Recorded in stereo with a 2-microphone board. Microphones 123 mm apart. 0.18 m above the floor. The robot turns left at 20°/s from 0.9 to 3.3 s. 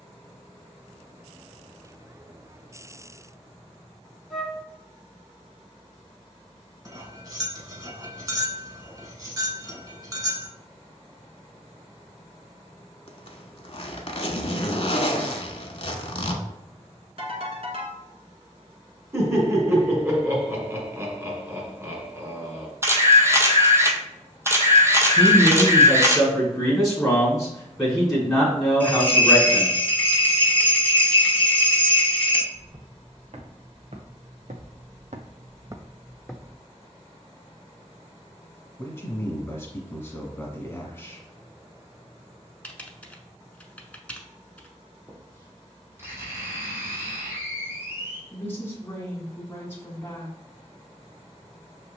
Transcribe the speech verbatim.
He knew he had suffered grievous wrongs, but he did not know how to right them. What did you mean by speaking so about the ash? This is Rain, who writes from back.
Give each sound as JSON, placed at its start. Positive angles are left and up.
{"t": 4.3, "sound": "a flute", "side_deg": 0, "distance_m": 0.7}
{"t": 6.8, "sound": "cutlery clinking", "side_deg": -30, "distance_m": 1.1}
{"t": 13.1, "sound": "a zipper", "side_deg": 50, "distance_m": 0.7}
{"t": 17.2, "sound": "a ringtone", "side_deg": -55, "distance_m": 1.4}
{"t": 19.1, "sound": "laughter", "side_deg": -20, "distance_m": 1.7}
{"t": 22.8, "sound": "a camera shutter", "side_deg": -20, "distance_m": 0.8}
{"t": 25.2, "sound": "a man speaking", "side_deg": 0, "distance_m": 2.0}
{"t": 28.8, "sound": "a bell", "side_deg": 15, "distance_m": 1.1}
{"t": 32.5, "sound": "footsteps", "side_deg": -55, "distance_m": 2.0}
{"t": 38.8, "sound": "a man speaking", "side_deg": 20, "distance_m": 1.4}
{"t": 42.6, "sound": "typing on a keyboard", "side_deg": 10, "distance_m": 0.8}
{"t": 45.1, "sound": "writing", "side_deg": -20, "distance_m": 2.0}
{"t": 48.3, "sound": "a woman speaking", "side_deg": 20, "distance_m": 1.5}